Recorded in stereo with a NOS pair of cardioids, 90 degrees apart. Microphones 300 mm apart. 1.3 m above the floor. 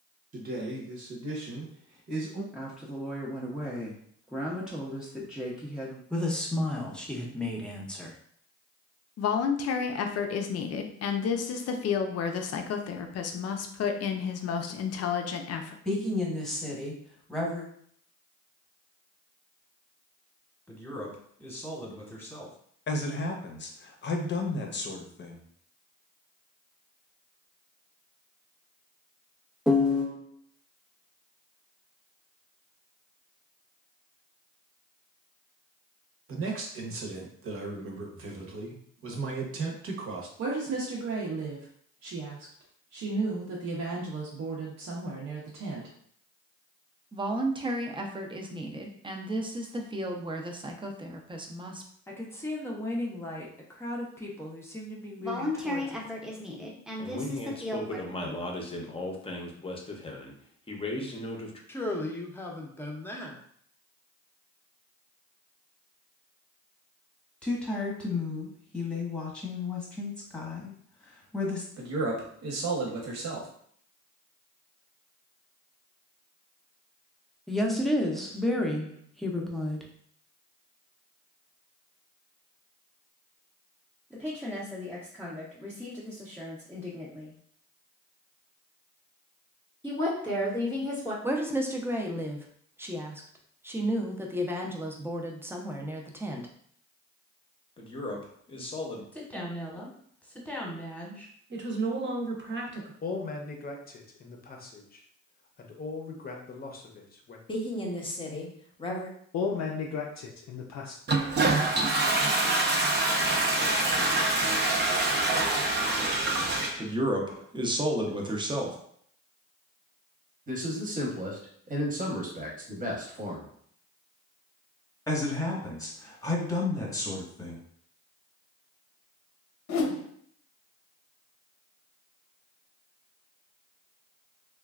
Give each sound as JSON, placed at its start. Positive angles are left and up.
{"t": 0.3, "sound": "a man speaking", "azimuth_deg": -25, "distance_m": 0.7}
{"t": 2.5, "sound": "a woman speaking", "azimuth_deg": -5, "distance_m": 0.6}
{"t": 6.1, "sound": "a man speaking", "azimuth_deg": 5, "distance_m": 0.7}
{"t": 9.2, "sound": "a woman speaking", "azimuth_deg": 55, "distance_m": 0.5}
{"t": 15.8, "sound": "a woman speaking", "azimuth_deg": 0, "distance_m": 1.1}
{"t": 20.7, "sound": "a man speaking", "azimuth_deg": 5, "distance_m": 1.2}
{"t": 22.9, "sound": "a man speaking", "azimuth_deg": 40, "distance_m": 0.7}
{"t": 29.7, "sound": "a piano", "azimuth_deg": 0, "distance_m": 0.8}
{"t": 36.3, "sound": "a man speaking", "azimuth_deg": -45, "distance_m": 0.9}
{"t": 40.4, "sound": "a woman speaking", "azimuth_deg": -60, "distance_m": 0.7}
{"t": 47.1, "sound": "a woman speaking", "azimuth_deg": -15, "distance_m": 0.5}
{"t": 52.1, "sound": "a woman speaking", "azimuth_deg": 10, "distance_m": 0.6}
{"t": 55.2, "sound": "a woman speaking", "azimuth_deg": 0, "distance_m": 0.8}
{"t": 57.0, "sound": "a man speaking", "azimuth_deg": 20, "distance_m": 0.7}
{"t": 61.7, "sound": "a man speaking", "azimuth_deg": 5, "distance_m": 0.7}
{"t": 67.4, "sound": "a woman speaking", "azimuth_deg": 5, "distance_m": 1.2}
{"t": 71.8, "sound": "a man speaking", "azimuth_deg": -60, "distance_m": 1.0}
{"t": 77.5, "sound": "a woman speaking", "azimuth_deg": 0, "distance_m": 0.6}
{"t": 84.1, "sound": "a woman speaking", "azimuth_deg": -5, "distance_m": 0.6}
{"t": 89.8, "sound": "a woman speaking", "azimuth_deg": 5, "distance_m": 0.8}
{"t": 91.2, "sound": "a woman speaking", "azimuth_deg": -10, "distance_m": 0.5}
{"t": 97.8, "sound": "a man speaking", "azimuth_deg": 15, "distance_m": 0.8}
{"t": 99.1, "sound": "a woman speaking", "azimuth_deg": 5, "distance_m": 1.2}
{"t": 101.5, "sound": "a woman speaking", "azimuth_deg": -40, "distance_m": 0.7}
{"t": 103.0, "sound": "a man speaking", "azimuth_deg": 30, "distance_m": 0.7}
{"t": 107.5, "sound": "a woman speaking", "azimuth_deg": 15, "distance_m": 0.8}
{"t": 109.3, "sound": "a man speaking", "azimuth_deg": 70, "distance_m": 0.5}
{"t": 111.1, "sound": "a toilet flushing", "azimuth_deg": -35, "distance_m": 0.6}
{"t": 116.8, "sound": "a man speaking", "azimuth_deg": -15, "distance_m": 0.6}
{"t": 120.5, "sound": "a man speaking", "azimuth_deg": -25, "distance_m": 0.9}
{"t": 125.1, "sound": "a man speaking", "azimuth_deg": 10, "distance_m": 1.2}
{"t": 129.7, "sound": "a whoosh", "azimuth_deg": 65, "distance_m": 0.7}